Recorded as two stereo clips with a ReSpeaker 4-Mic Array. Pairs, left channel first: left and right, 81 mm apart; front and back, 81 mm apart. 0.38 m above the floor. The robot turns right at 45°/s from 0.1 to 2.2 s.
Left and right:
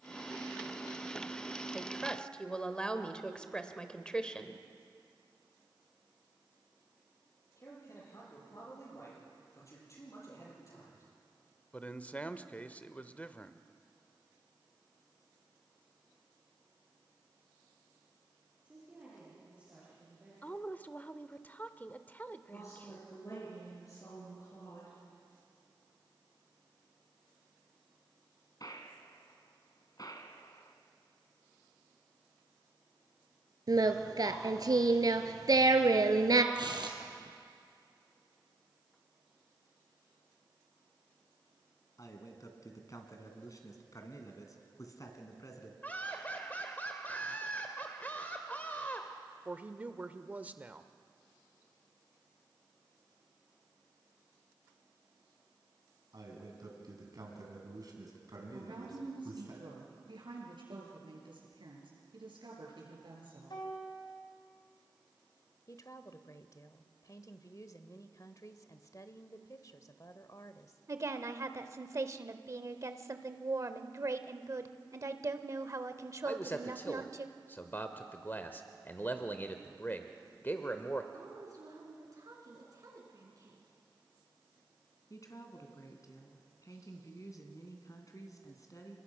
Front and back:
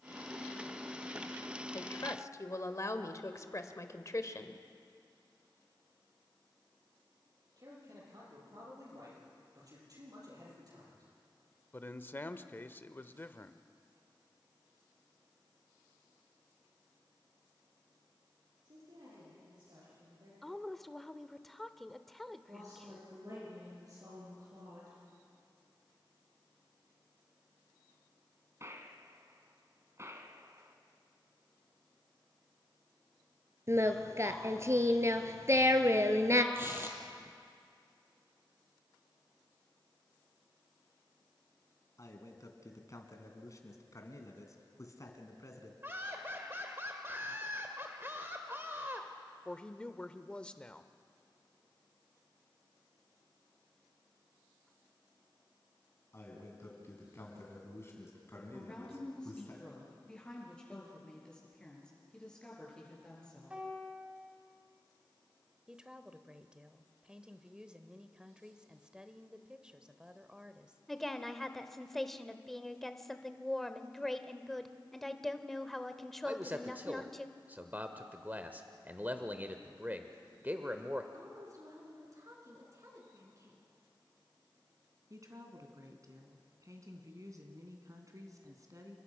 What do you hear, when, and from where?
1.7 s a woman speaking: 5° right, 1.5 m; by 4.6 s 20° left, 1.5 m
7.6 s a man speaking: 140° left, 10 m
11.7 s a man speaking: 35° left, 0.9 m
18.6 s a woman speaking: 165° right, 8.5 m
20.4 s a woman speaking: 85° left, 0.8 m
22.5 s a woman speaking: 135° left, 7.5 m
28.6 s a gunshot: 125° left, 1.8 m
33.7 s singing: 125° right, 1.3 m
36.5 s tearing paper: 120° right, 2.5 m
42.0 s a man speaking: 45° left, 3 m
45.8 s laughter: 140° left, 1.2 m
49.5 s a woman speaking: 55° right, 0.8 m
56.1 s a man speaking: 55° right, 4 m
58.5 s a woman speaking: 80° right, 6.5 m
63.5 s a piano: 105° left, 3 m
65.7 s a woman speaking: 105° left, 1.2 m
70.9 s a woman speaking: 85° right, 1.0 m
76.2 s a man speaking: 130° left, 1.1 m
81.1 s a woman speaking: 130° right, 5 m
85.1 s a woman speaking: 135° left, 3 m